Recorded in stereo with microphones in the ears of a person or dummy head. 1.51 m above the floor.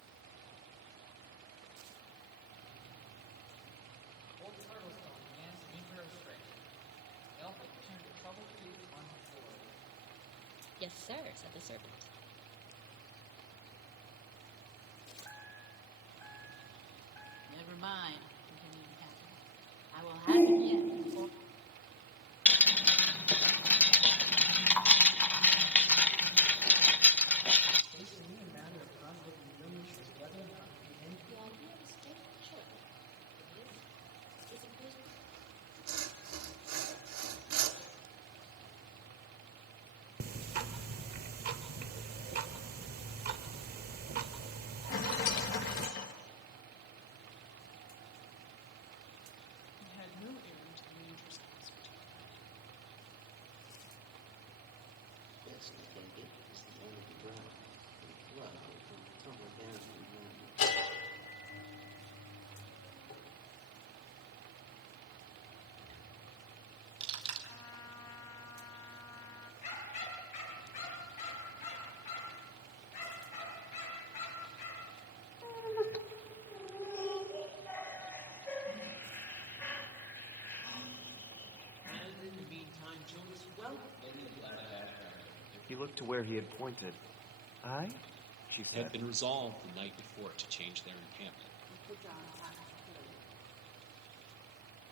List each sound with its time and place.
4.4 s a man speaking: centre (ahead or behind), 7 m; by 9.7 s 10° left (ahead or behind), 9 m
10.8 s a woman speaking: 30° right (ahead or behind), 0.8 m
15.2 s a chime: 20° left (ahead or behind), 4.5 m
17.5 s a woman speaking: 60° right (ahead or behind), 1.4 m
20.3 s a shout: 10° left (ahead or behind), 1.0 m
22.4 s dripping: 10° left (ahead or behind), 0.5 m
27.9 s a man speaking: centre (ahead or behind), 9 m
31.3 s a woman speaking: 25° right (ahead or behind), 5 m
35.0 s sawing: 75° right (ahead or behind), 1.6 m
40.2 s ticking: 50° right (ahead or behind), 0.7 m
44.9 s a rattle: 55° left (ahead or behind), 1.8 m
49.8 s a woman speaking: 70° left (ahead or behind), 2 m
55.5 s a man speaking: 25° right (ahead or behind), 3.5 m
60.6 s a bell: 75° left (ahead or behind), 4 m
65.8 s ticking: 30° right (ahead or behind), 3 m
67.5 s a trumpet: 35° left (ahead or behind), 2 m
69.6 s a dog barking: 45° left (ahead or behind), 8.5 m
75.4 s laughter: 15° left (ahead or behind), 1.6 m
81.9 s a woman speaking: 5° left (ahead or behind), 6 m
83.9 s a man speaking: 30° left (ahead or behind), 8.5 m
85.7 s a man speaking: 10° left (ahead or behind), 0.9 m
88.7 s a man speaking: 35° right (ahead or behind), 1.2 m
91.7 s a woman speaking: 20° right (ahead or behind), 3.5 m